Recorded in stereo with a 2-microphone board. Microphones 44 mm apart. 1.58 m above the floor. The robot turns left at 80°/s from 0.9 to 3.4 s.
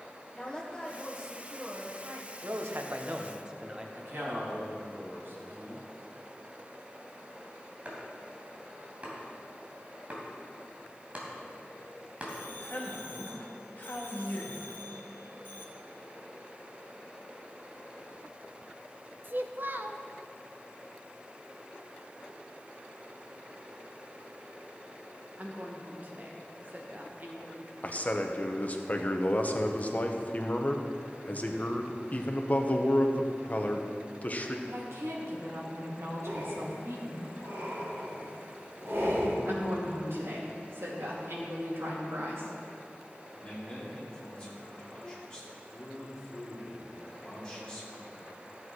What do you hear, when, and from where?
0.3 s a woman speaking: 20° left, 1.8 m; by 2.3 s 95° right, 1.8 m
2.4 s a man speaking: 85° right, 1.3 m; by 3.9 s 165° right, 1.3 m
4.0 s a man speaking: 55° right (ahead or behind), 3 m
7.8 s chopping: 35° right (ahead or behind), 2.5 m
12.3 s a man speaking: 50° left (ahead or behind), 1.9 m
19.2 s a child speaking: 50° right (ahead or behind), 0.8 m
25.4 s a woman speaking: 45° right (ahead or behind), 1.5 m
27.8 s a man speaking: 40° left (ahead or behind), 1.0 m
34.7 s a woman speaking: 85° right, 2.5 m
36.3 s breathing: 75° right (ahead or behind), 3 m
39.5 s a woman speaking: 80° right, 3 m
43.3 s a man speaking: 15° left (ahead or behind), 4 m